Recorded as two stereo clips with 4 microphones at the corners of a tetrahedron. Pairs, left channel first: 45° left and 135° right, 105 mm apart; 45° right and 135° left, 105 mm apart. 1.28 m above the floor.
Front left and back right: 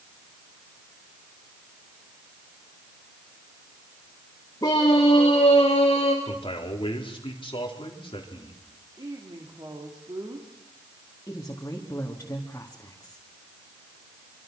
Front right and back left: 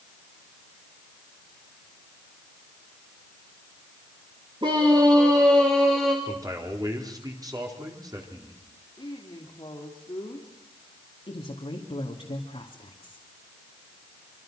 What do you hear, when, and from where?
4.6 s a scream: 95° left, 2.5 m; by 6.2 s 65° left, 4 m
6.2 s a man speaking: 85° left, 4 m
9.0 s a woman speaking: 85° right, 3 m
11.3 s a woman speaking: 20° right, 2.5 m